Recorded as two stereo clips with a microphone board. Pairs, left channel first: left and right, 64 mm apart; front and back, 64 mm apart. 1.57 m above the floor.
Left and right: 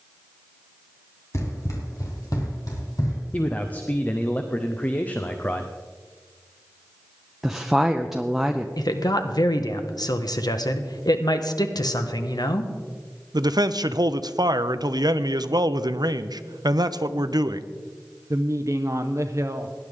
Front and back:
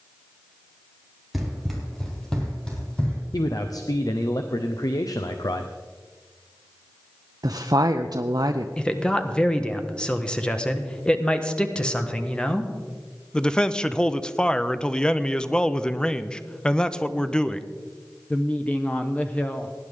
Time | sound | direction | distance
1.3 | running footsteps | 95° left | 2 m
3.3 | a man speaking | 25° left | 0.7 m
7.4 | a woman speaking | 175° right | 0.5 m
8.8 | a man speaking | 75° left | 1.1 m
13.3 | a man speaking | 80° right | 0.5 m
18.3 | a woman speaking | 65° right | 0.6 m